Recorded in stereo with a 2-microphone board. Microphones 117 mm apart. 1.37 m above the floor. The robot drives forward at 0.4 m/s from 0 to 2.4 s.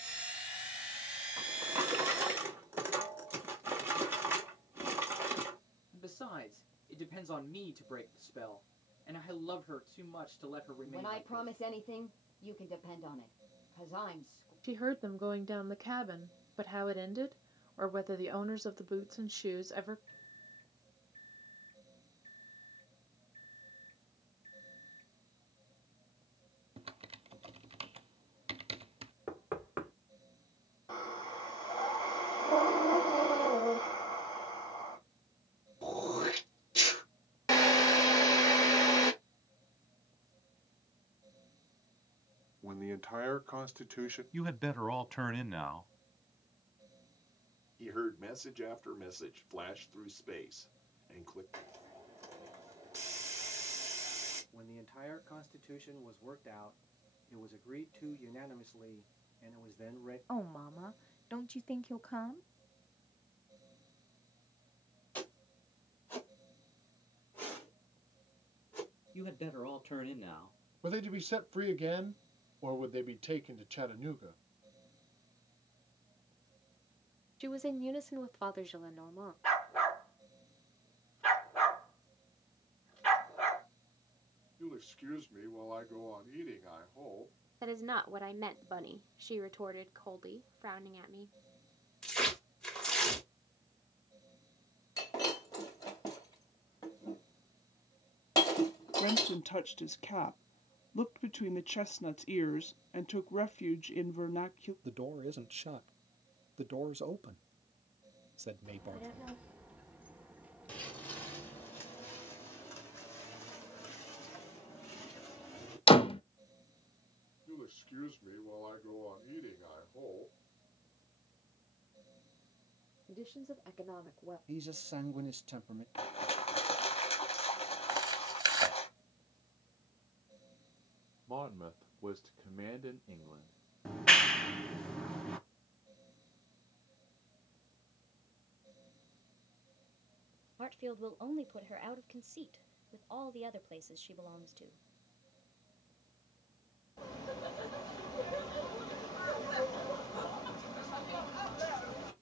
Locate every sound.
1.4 s a drawer: 25° right (ahead or behind), 1.2 m; by 5.6 s 20° right (ahead or behind), 1.5 m
5.9 s a man speaking: 35° left (ahead or behind), 2.5 m
10.8 s a woman speaking: 45° left (ahead or behind), 1.0 m
14.6 s a woman speaking: 30° right (ahead or behind), 0.8 m
20.1 s a microwave: 50° right (ahead or behind), 2 m
26.8 s typing on a keyboard: 55° right (ahead or behind), 0.5 m
29.3 s knocking: 10° right (ahead or behind), 2.5 m
30.9 s breathing: 35° left (ahead or behind), 2.5 m
35.8 s throat clearing: 45° left (ahead or behind), 2.5 m
37.5 s a drill: 30° left (ahead or behind), 1.7 m
42.6 s a man speaking: 15° right (ahead or behind), 0.9 m
44.3 s a man speaking: 5° left (ahead or behind), 0.6 m
47.8 s a man speaking: 5° right (ahead or behind), 2.5 m
51.5 s a hiss: 25° right (ahead or behind), 2 m
54.5 s a man speaking: 10° left (ahead or behind), 1.1 m
60.3 s a woman speaking: 10° left (ahead or behind), 0.8 m
65.2 s footsteps: 15° left (ahead or behind), 1.5 m
69.1 s a man speaking: 55° left (ahead or behind), 1.7 m
70.8 s a man speaking: 55° right (ahead or behind), 1.1 m
77.4 s a woman speaking: 5° left (ahead or behind), 1.2 m
79.4 s a dog barking: 10° left (ahead or behind), 3.5 m
84.6 s a man speaking: centre (ahead or behind), 2 m
87.6 s a woman speaking: 30° right (ahead or behind), 0.8 m
92.0 s tearing paper: 5° left (ahead or behind), 1.7 m
95.0 s breaking glass: 30° left (ahead or behind), 3.5 m
99.0 s a woman speaking: 75° left (ahead or behind), 0.6 m
104.8 s a man speaking: 65° right (ahead or behind), 0.5 m
108.7 s a child speaking: 10° right (ahead or behind), 0.7 m
110.7 s footsteps: 10° left (ahead or behind), 1.5 m; by 115.8 s 25° left (ahead or behind), 3.5 m
115.9 s a door slam: 50° left (ahead or behind), 0.6 m
117.5 s a man speaking: 45° left (ahead or behind), 3.5 m
123.1 s a woman speaking: 5° right (ahead or behind), 1.4 m
124.5 s a man speaking: 60° right (ahead or behind), 0.7 m
126.0 s crushing: 55° left (ahead or behind), 0.6 m
127.9 s tearing paper: 35° right (ahead or behind), 0.8 m
131.3 s a man speaking: 40° right (ahead or behind), 0.7 m
133.8 s a clap: 5° left (ahead or behind), 1.0 m
140.6 s a woman speaking: 65° right (ahead or behind), 0.7 m
147.0 s laughter: 35° left (ahead or behind), 1.8 m